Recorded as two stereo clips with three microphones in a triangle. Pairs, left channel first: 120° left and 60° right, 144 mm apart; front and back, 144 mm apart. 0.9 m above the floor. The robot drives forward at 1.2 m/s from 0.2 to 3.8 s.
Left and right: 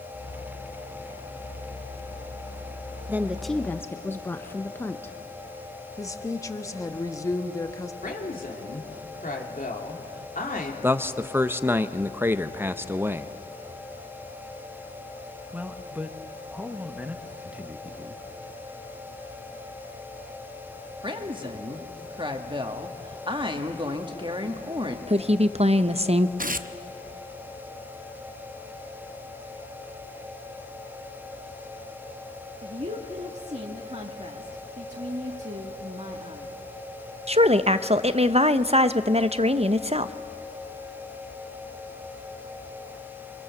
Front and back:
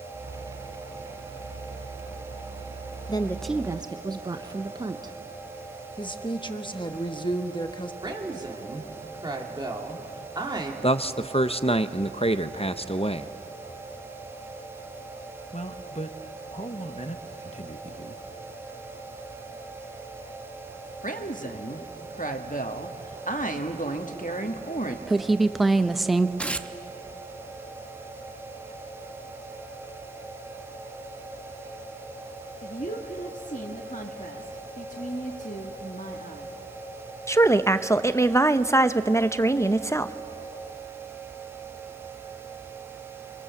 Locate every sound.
3.1 s a woman speaking: 5° left, 0.8 m; by 5.2 s 175° left, 0.8 m
6.0 s a woman speaking: 55° left, 1.2 m
8.0 s a woman speaking: 120° left, 2.5 m
10.8 s a man speaking: 5° left, 0.6 m
15.5 s a man speaking: 15° left, 1.1 m
21.0 s a woman speaking: 10° right, 1.6 m
25.1 s a woman speaking: 90° right, 0.7 m
26.4 s tearing paper: 80° right, 0.6 m
32.6 s a woman speaking: 25° right, 1.3 m
37.3 s a woman speaking: 60° right, 0.6 m